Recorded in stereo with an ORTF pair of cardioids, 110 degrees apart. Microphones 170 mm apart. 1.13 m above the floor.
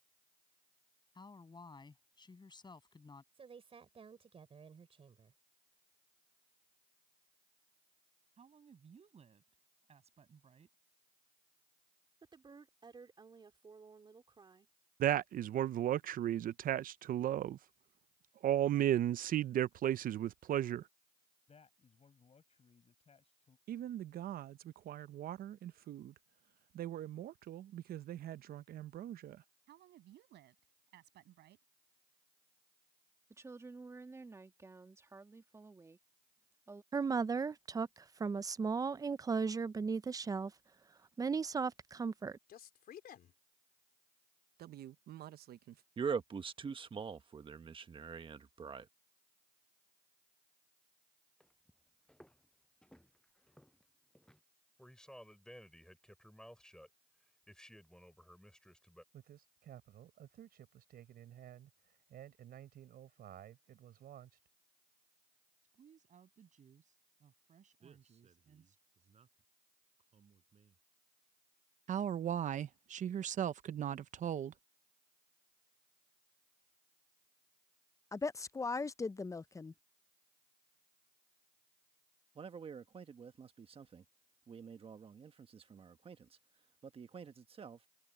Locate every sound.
1.1 s a woman speaking: 25° left
3.3 s a woman speaking: 30° right
8.4 s a woman speaking: 35° right
12.2 s a woman speaking: 25° right
15.0 s a man speaking: 55° right
21.5 s a man speaking: 35° left
23.7 s a woman speaking: 55° right
29.7 s a woman speaking: 70° right
33.3 s a woman speaking: 15° right
36.9 s a woman speaking: 20° right
42.5 s a man speaking: 60° left
44.6 s a man speaking: 65° right
46.0 s a man speaking: 30° right
51.4 s footsteps: 5° left
54.8 s a man speaking: 5° left
59.1 s a man speaking: 60° right
65.6 s a woman speaking: 45° right
67.8 s a man speaking: 35° right
71.9 s a woman speaking: 45° right
78.1 s a woman speaking: 15° left
82.3 s a man speaking: 30° right